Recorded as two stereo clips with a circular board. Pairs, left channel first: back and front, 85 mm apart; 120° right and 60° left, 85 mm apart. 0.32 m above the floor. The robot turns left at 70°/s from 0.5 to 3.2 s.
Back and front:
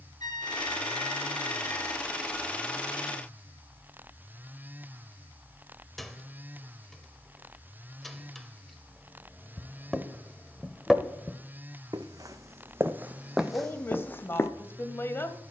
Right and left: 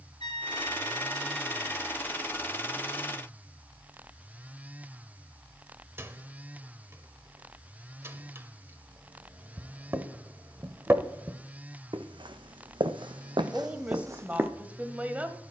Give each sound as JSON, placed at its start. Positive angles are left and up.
{"t": 0.2, "sound": "a trumpet", "azimuth_deg": -145, "distance_m": 1.8}
{"t": 6.0, "sound": "a microwave", "azimuth_deg": 95, "distance_m": 0.8}
{"t": 11.9, "sound": "footsteps", "azimuth_deg": 35, "distance_m": 1.3}
{"t": 13.5, "sound": "a woman speaking", "azimuth_deg": 130, "distance_m": 1.4}